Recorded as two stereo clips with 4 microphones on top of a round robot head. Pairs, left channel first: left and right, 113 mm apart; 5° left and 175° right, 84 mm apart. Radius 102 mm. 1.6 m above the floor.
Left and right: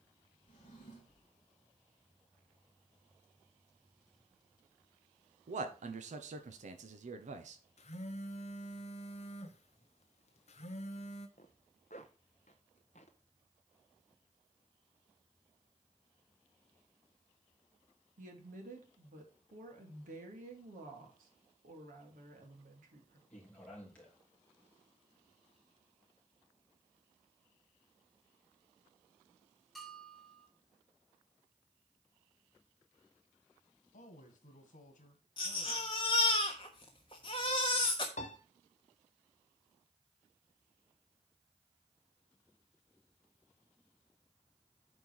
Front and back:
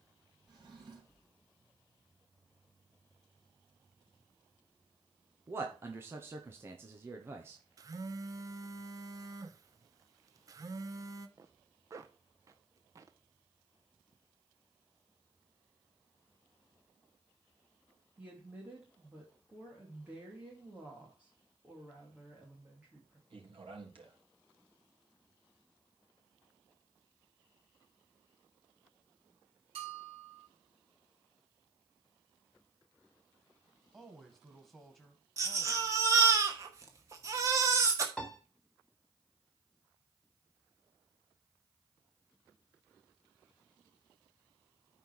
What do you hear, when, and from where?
0.5 s a drawer: 150° left, 3 m
5.5 s a man speaking: 110° right, 1.0 m
7.8 s a phone buzzing: 130° left, 0.8 m
11.4 s a zipper: 135° left, 0.8 m
18.2 s a woman speaking: 100° right, 2.5 m
23.3 s a man speaking: 170° left, 3 m
29.8 s a bell: straight behind, 1.0 m
33.9 s a man speaking: 100° left, 2.0 m
35.4 s a baby crying: 145° left, 1.0 m
38.2 s a piano: 80° left, 1.4 m